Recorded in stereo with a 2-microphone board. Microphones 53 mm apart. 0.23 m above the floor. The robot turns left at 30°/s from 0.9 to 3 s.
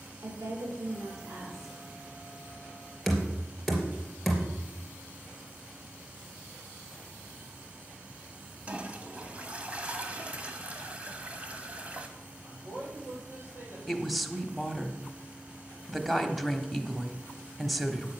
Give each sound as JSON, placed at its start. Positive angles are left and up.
{"t": 0.2, "sound": "a woman speaking", "side_deg": -80, "distance_m": 5.0}
{"t": 3.1, "sound": "knocking", "side_deg": 0, "distance_m": 3.0}
{"t": 8.7, "sound": "a toilet flushing", "side_deg": -25, "distance_m": 1.2}
{"t": 12.4, "sound": "a woman speaking", "side_deg": -45, "distance_m": 7.5}
{"t": 13.9, "sound": "a woman speaking", "side_deg": 5, "distance_m": 1.1}